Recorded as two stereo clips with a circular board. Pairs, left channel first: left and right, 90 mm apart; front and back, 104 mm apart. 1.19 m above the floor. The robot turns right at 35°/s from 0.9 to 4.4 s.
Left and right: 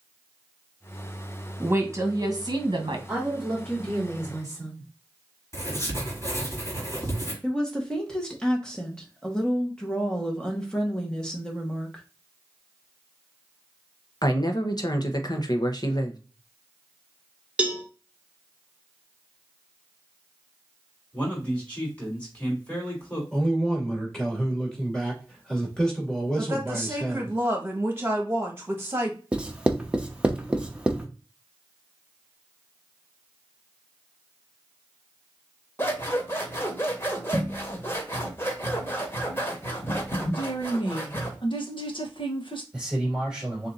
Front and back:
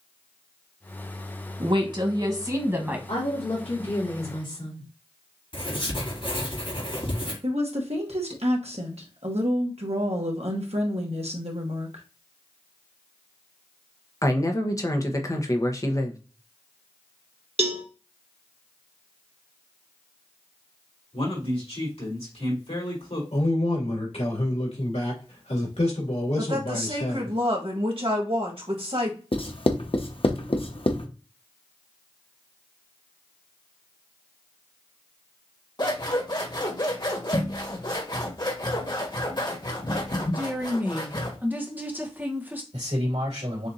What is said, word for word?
Wait till he has seen them, my... I would have loved you dearly as my son. There was the faintest accent, a little drawl of unfriendliness in the remark. I never returned to the country where she lived. One of these chieftains came fairly close. Only one, muttered Calhoun, looking back as a pistol ball whistled by his head. But that the sacred love in which I watch with sight... Dearie me, and isn't it a thing for... A city marshal and one...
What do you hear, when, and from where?
1.6 s a woman speaking: 150° right, 1.0 m; by 3.0 s 100° right, 1.0 m
3.1 s a woman speaking: 10° right, 3 m; by 4.9 s 35° left, 3 m
5.5 s writing: 30° left, 3.5 m
7.4 s a woman speaking: 170° left, 1.3 m
14.2 s a man speaking: 55° left, 0.9 m
17.6 s a cowbell: 165° right, 1.3 m
21.1 s a man speaking: 15° left, 3.5 m
23.3 s a man speaking: 10° left, 2.5 m
26.4 s a woman speaking: 155° right, 1.6 m
29.3 s writing: 10° right, 0.7 m
35.8 s scissors: 30° left, 1.4 m
40.4 s a woman speaking: 110° left, 1.1 m
42.7 s a man speaking: 170° right, 2.5 m